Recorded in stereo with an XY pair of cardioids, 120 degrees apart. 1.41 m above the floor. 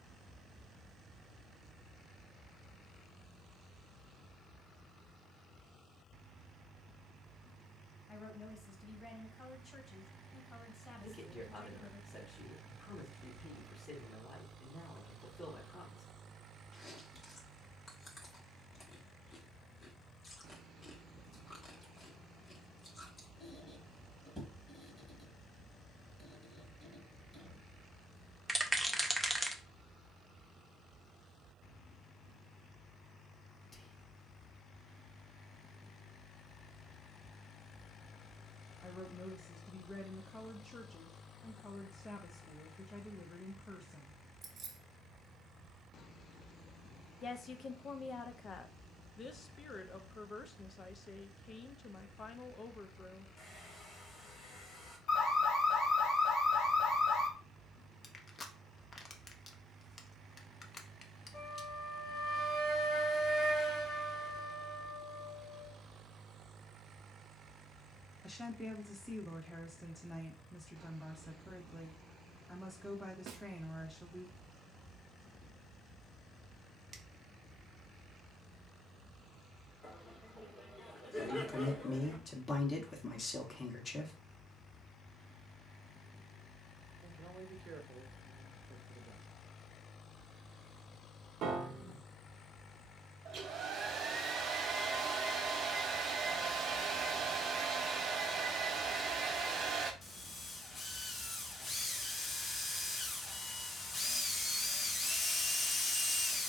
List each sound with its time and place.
8.1 s a woman speaking: 30° left, 1.5 m
11.0 s a man speaking: 15° left, 1.4 m
16.7 s chewing: 30° left, 1.0 m
23.4 s a squeak: 15° left, 1.3 m
28.5 s a rattle: straight ahead, 0.5 m
33.7 s whispering: 25° left, 0.8 m
38.8 s a woman speaking: 20° left, 0.6 m
44.4 s keys jangling: 45° right, 0.9 m
47.2 s a woman speaking: 45° left, 0.6 m
49.2 s a woman speaking: 35° left, 0.5 m
53.4 s a hair dryer: 35° left, 1.4 m
55.1 s an alarm: 70° left, 1.3 m
58.0 s crushing: 30° left, 0.7 m
61.3 s a flute: 40° left, 1.3 m
68.2 s a woman speaking: 5° left, 1.1 m
73.3 s a snare drum: 70° right, 0.6 m
76.9 s a finger snap: 35° right, 0.7 m
79.8 s laughter: 20° left, 1.1 m
81.2 s a man speaking: 25° left, 1.0 m
87.0 s a man speaking: 45° right, 0.8 m
91.4 s a piano: 60° right, 0.8 m
93.2 s a hair dryer: 55° right, 0.8 m
100.0 s a drill: 30° left, 0.7 m